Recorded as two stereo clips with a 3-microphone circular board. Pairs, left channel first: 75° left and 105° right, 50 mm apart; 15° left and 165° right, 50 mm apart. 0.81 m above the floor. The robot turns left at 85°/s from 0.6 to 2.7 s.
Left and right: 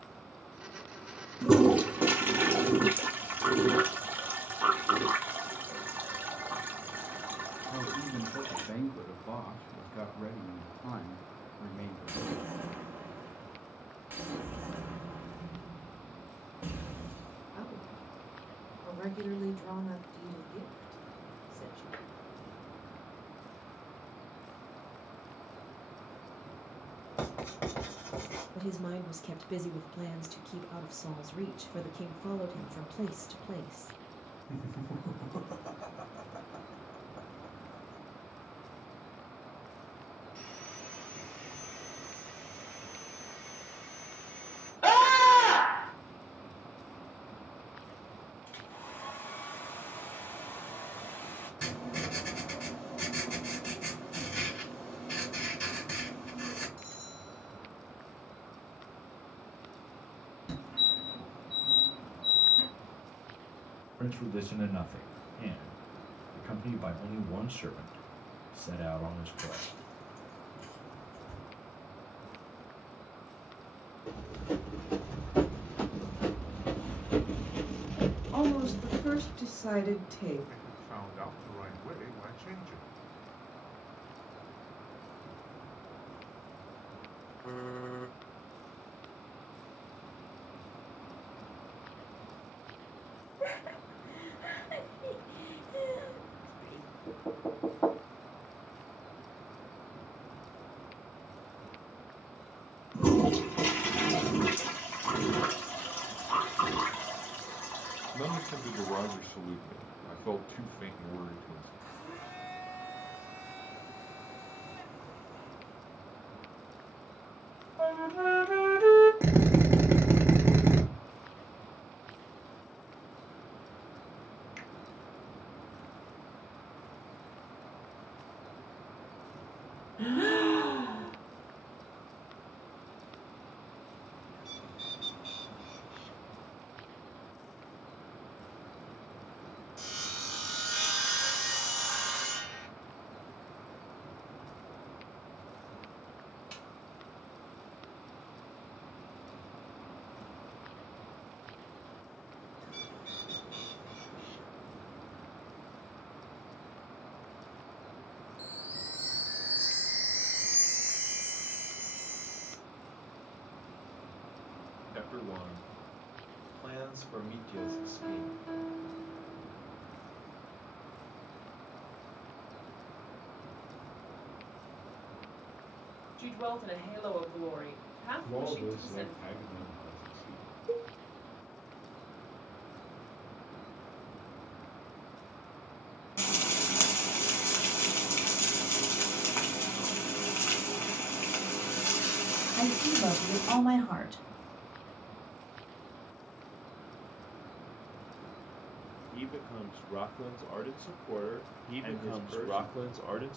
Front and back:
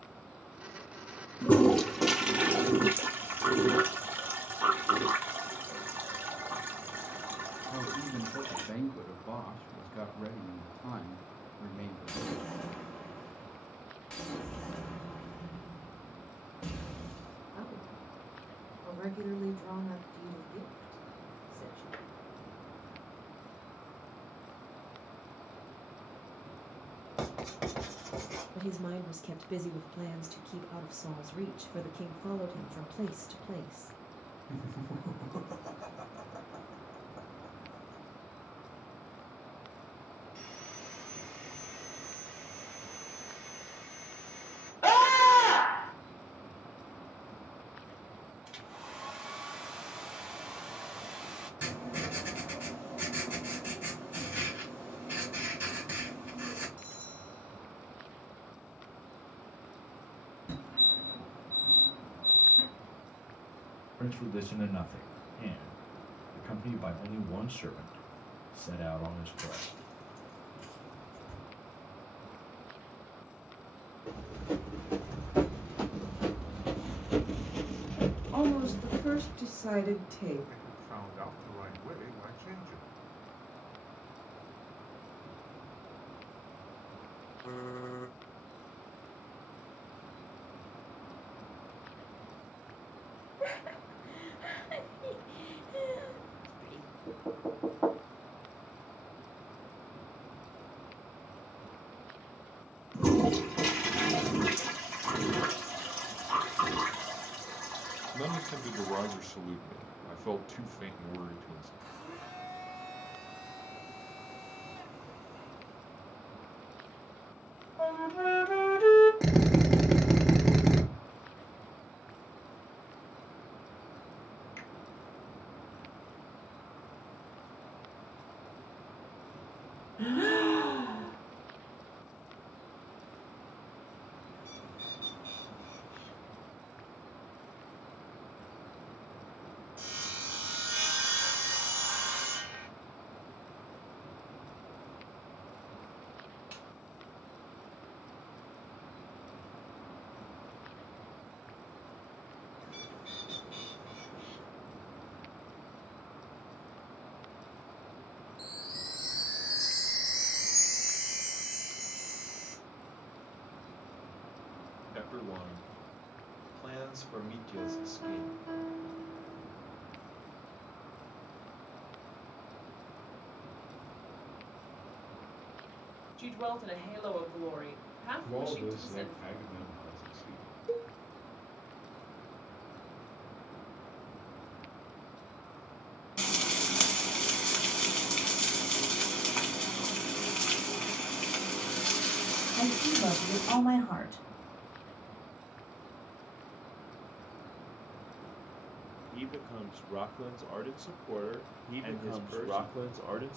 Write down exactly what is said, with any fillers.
How even such a banquet of bosh was got ready in time remained a mystery. Oh, a regularly drawn-up deed of gift, said she. But his mind was kept busy with plans to keep out of Saul's reach, for the king followed him from place to place. Prince would listen to nothing, and, accompanied by only one servant, set out on his quest. Almost the first decided take. When you've found out the right way, why change it? None attempted to rise or salute me. I felt too faint and weary to insist. Chapter one. Plans for Mitya's escape. She dwelt in a halo of glory, half Through all this, yet Agamemnon succeeded. I do love you with all my heart. He becomes Rockland's ardent supporter. He becomes Rockland's ardent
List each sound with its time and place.
1.4 s a toilet flushing: 25° right, 0.5 m; by 8.7 s 135° right, 0.5 m
7.7 s a man speaking: 70° left, 0.7 m
12.1 s an explosion: 60° right, 0.8 m
17.6 s a woman speaking: 150° left, 1.4 m
21.9 s tapping: 70° left, 0.7 m
27.2 s writing: 110° left, 1.8 m
28.6 s a woman speaking: 155° left, 0.5 m
34.5 s laughter: 120° left, 2.5 m
40.4 s sawing: 55° left, 1.0 m
44.8 s a scream: 30° left, 0.8 m
48.5 s a hair dryer: 115° left, 0.6 m
51.6 s writing: 135° left, 2 m
56.8 s a bell: 135° left, 1.7 m
60.5 s a fire alarm: 15° right, 2 m
64.0 s a man speaking: 50° right, 1.2 m
69.4 s a splash: 120° left, 2 m
74.1 s running footsteps: 130° left, 2.5 m; by 79.3 s 25° right, 1.2 m
78.3 s a woman speaking: 135° left, 2 m
80.5 s a man speaking: straight behind, 0.8 m
87.4 s typing on a keyboard: 20° left, 0.7 m
93.4 s laughter: 70° left, 0.8 m
97.1 s knocking: 120° left, 1.2 m
102.9 s a toilet flushing: 120° left, 1.8 m
108.1 s a man speaking: 100° left, 0.6 m
111.8 s a blender: 110° left, 1.8 m
117.8 s a flute: 55° right, 0.6 m
119.2 s a drill: 75° right, 0.6 m
124.6 s a finger snap: 30° right, 1.0 m
130.0 s a gasp: 45° left, 0.7 m
134.3 s a bird: 30° right, 1.4 m
139.8 s sawing: 150° left, 1.5 m
146.5 s a snare drum: 140° left, 2 m
152.6 s a bird: 120° left, 2.5 m
158.4 s a chime: 90° right, 1.3 m
164.9 s a man speaking: 95° right, 1.3 m
167.6 s a piano: 170° left, 0.7 m
176.2 s a woman speaking: 100° left, 1.7 m
178.2 s a man speaking: 110° left, 1.4 m
180.7 s a cowbell: 75° right, 1.0 m
186.2 s frying: 90° left, 1.5 m
192.6 s a woman speaking: 15° right, 1.2 m
199.1 s a man speaking: 120° left, 0.5 m
201.7 s a man speaking: straight behind, 0.7 m